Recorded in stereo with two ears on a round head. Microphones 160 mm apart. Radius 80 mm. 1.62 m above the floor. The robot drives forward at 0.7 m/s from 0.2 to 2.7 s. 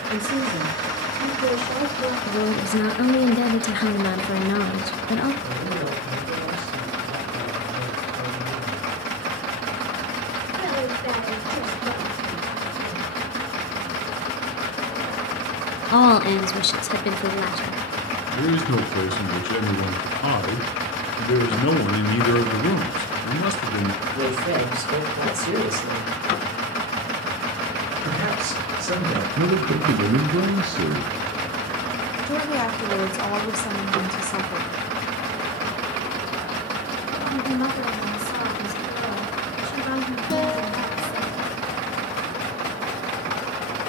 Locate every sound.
0.1 s a woman speaking: 75° right (ahead or behind), 5 m; by 2.2 s 90° right, 5 m
2.3 s a woman speaking: 45° left (ahead or behind), 0.7 m; by 5.3 s 60° left (ahead or behind), 0.6 m
5.4 s a man speaking: 65° right (ahead or behind), 5.5 m
10.6 s a woman speaking: 75° right (ahead or behind), 6 m
15.9 s a woman speaking: 60° left (ahead or behind), 0.6 m
18.3 s a man speaking: 75° left (ahead or behind), 1.0 m
24.0 s a woman speaking: 80° right, 3.5 m
28.0 s a man speaking: 80° right, 2.5 m
29.4 s a man speaking: 70° right (ahead or behind), 0.9 m
32.3 s a woman speaking: 25° left (ahead or behind), 1.1 m
37.1 s a woman speaking: 60° left (ahead or behind), 1.7 m
40.3 s a guitar: 25° left (ahead or behind), 0.7 m